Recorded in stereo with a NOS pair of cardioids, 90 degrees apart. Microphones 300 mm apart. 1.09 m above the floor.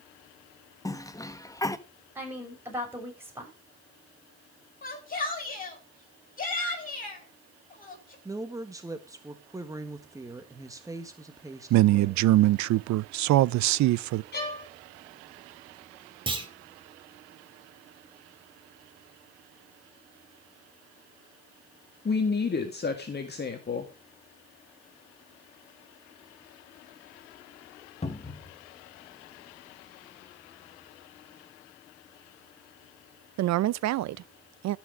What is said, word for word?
I mean, about the weak spot. I'll kill you! Get out here! Milberg's lips were quivering with fear, and his face was a paste. Many a German trooper saw the sea for the... We needed such an example. The Normans rallied.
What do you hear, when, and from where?
0.8 s a cough: 10° left, 1.2 m
2.1 s a woman speaking: 10° right, 7 m
4.8 s a shout: 30° left, 7.5 m
8.2 s a woman speaking: 10° right, 1.5 m
11.7 s a man speaking: 70° right, 0.5 m
14.3 s a violin: 35° left, 8 m
16.3 s a clunk: 15° right, 3 m
22.1 s a woman speaking: 35° left, 1.7 m
28.0 s a cupboard door: 20° left, 1.4 m
33.4 s a woman speaking: 65° right, 0.5 m